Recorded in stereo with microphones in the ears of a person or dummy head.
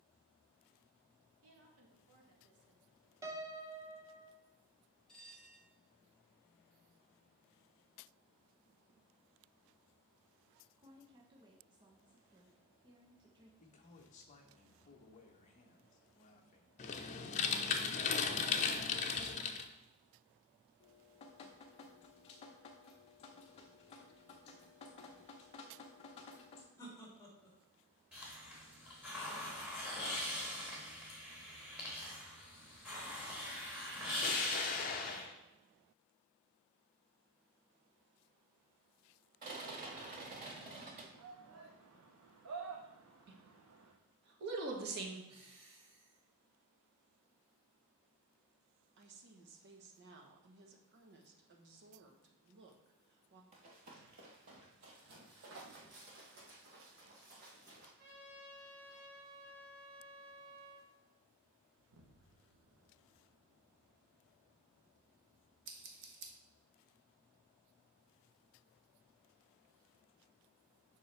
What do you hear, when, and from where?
1.4 s a woman speaking: 75° right (ahead or behind), 1.8 m
3.2 s a piano: 15° right (ahead or behind), 1.0 m
5.1 s a bell: 5° left (ahead or behind), 1.1 m
10.8 s a woman speaking: 25° right (ahead or behind), 1.0 m
13.6 s a man speaking: 35° left (ahead or behind), 0.9 m
16.8 s typing on a keyboard: 30° left (ahead or behind), 0.6 m
20.8 s dripping: 25° left (ahead or behind), 0.6 m
26.8 s laughter: 15° left (ahead or behind), 2.5 m
28.1 s a hiss: 5° right (ahead or behind), 1.2 m
34.2 s an explosion: 40° left (ahead or behind), 0.7 m
39.4 s a rattle: 40° right (ahead or behind), 1.9 m
41.1 s a shout: 70° right (ahead or behind), 0.9 m
43.3 s a woman speaking: 55° right (ahead or behind), 1.6 m
45.3 s breathing: 70° right (ahead or behind), 2.5 m
49.0 s a woman speaking: 55° right (ahead or behind), 1.1 m
53.5 s running footsteps: 30° right (ahead or behind), 1.3 m; by 57.9 s 45° right (ahead or behind), 3.5 m
58.0 s a trumpet: 65° right (ahead or behind), 2.5 m
61.8 s an explosion: 65° right (ahead or behind), 0.9 m
65.7 s scissors: 60° right (ahead or behind), 1.1 m